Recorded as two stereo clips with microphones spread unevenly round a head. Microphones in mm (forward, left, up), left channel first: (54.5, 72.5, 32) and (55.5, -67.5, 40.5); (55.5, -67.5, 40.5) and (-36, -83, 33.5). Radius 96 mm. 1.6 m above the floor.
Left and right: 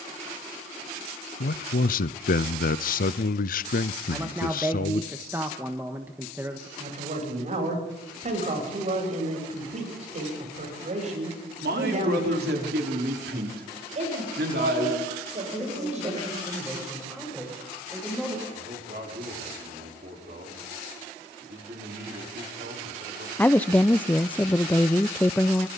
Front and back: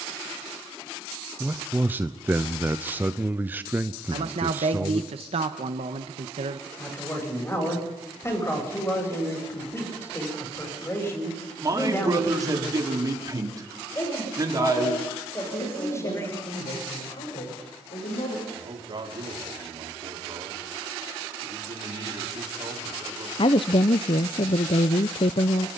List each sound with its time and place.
1.4 s a man speaking: 115° left, 0.7 m
4.1 s a man speaking: 165° right, 1.1 m
6.8 s a man speaking: 55° right, 9 m
11.6 s a man speaking: 120° right, 4.5 m
13.9 s a woman speaking: 50° right, 7 m
15.4 s a woman speaking: 5° right, 9 m
18.5 s a man speaking: 130° right, 4.5 m
23.4 s a woman speaking: 10° left, 0.5 m